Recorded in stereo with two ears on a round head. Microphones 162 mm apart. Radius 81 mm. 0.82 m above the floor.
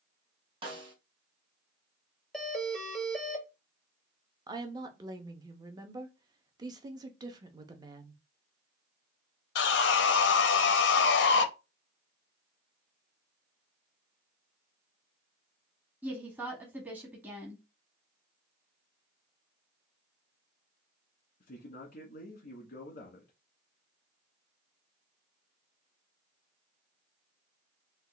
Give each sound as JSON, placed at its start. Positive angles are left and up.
{"t": 0.6, "sound": "a snare drum", "side_deg": -30, "distance_m": 1.0}
{"t": 2.3, "sound": "a doorbell", "side_deg": 5, "distance_m": 0.8}
{"t": 4.5, "sound": "a woman speaking", "side_deg": -20, "distance_m": 0.6}
{"t": 9.6, "sound": "sawing", "side_deg": 70, "distance_m": 0.6}
{"t": 16.0, "sound": "a woman speaking", "side_deg": -10, "distance_m": 1.0}
{"t": 21.4, "sound": "a man speaking", "side_deg": 50, "distance_m": 1.2}